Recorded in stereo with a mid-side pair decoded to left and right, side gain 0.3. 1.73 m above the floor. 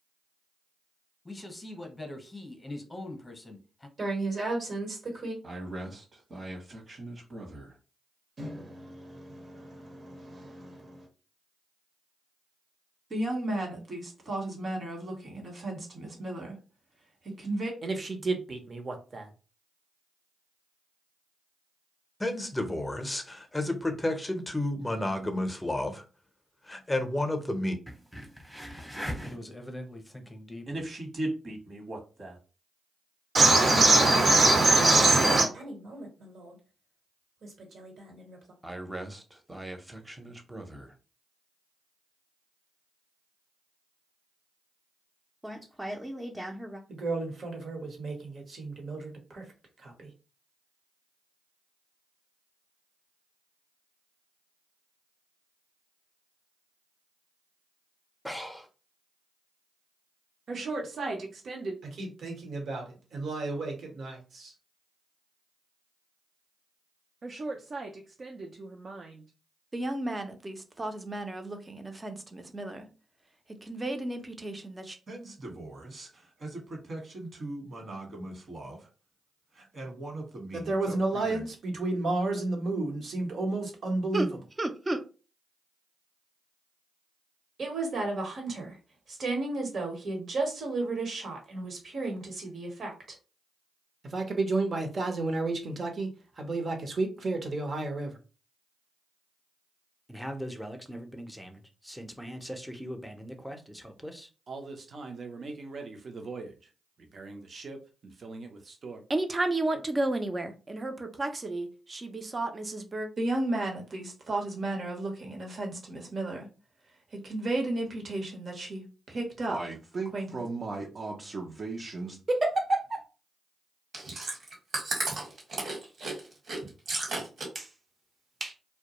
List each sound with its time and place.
1.2 s a man speaking: 25° left, 0.9 m
4.0 s a woman speaking: 65° right, 1.2 m
5.4 s a man speaking: 35° right, 0.9 m
8.4 s a microwave: 45° right, 1.0 m
13.1 s a woman speaking: 50° right, 1.2 m
17.8 s a man speaking: 40° right, 0.7 m
22.2 s a man speaking: 20° left, 0.7 m
27.9 s a crack: straight ahead, 0.8 m
29.3 s a man speaking: 20° left, 0.8 m
30.7 s a man speaking: 45° right, 1.1 m
33.4 s a bird: 65° right, 1.1 m
35.5 s a woman speaking: 65° right, 1.3 m
38.6 s a man speaking: 10° right, 0.8 m
45.4 s a woman speaking: 10° right, 0.6 m
46.9 s a man speaking: 60° right, 1.1 m
58.2 s breathing: 5° left, 0.7 m
60.5 s a woman speaking: 60° right, 0.9 m
61.8 s a man speaking: 70° right, 1.2 m
67.2 s a woman speaking: 50° right, 0.5 m
69.7 s a woman speaking: 20° right, 0.6 m
75.1 s a man speaking: 50° right, 1.2 m
80.5 s a man speaking: 70° right, 1.0 m
84.1 s laughter: 20° right, 0.5 m
87.6 s a woman speaking: 60° right, 1.2 m
94.0 s a man speaking: 45° right, 0.8 m
100.1 s a man speaking: 5° left, 0.6 m
104.5 s a man speaking: 50° right, 0.7 m
109.1 s a woman speaking: 25° right, 0.5 m
110.7 s a woman speaking: 30° right, 0.6 m
113.2 s a woman speaking: 55° right, 1.0 m
119.5 s a man speaking: 50° right, 0.6 m
122.3 s a giggle: 35° right, 0.7 m
123.9 s chewing: 60° right, 1.3 m
127.5 s a finger snap: 40° right, 0.8 m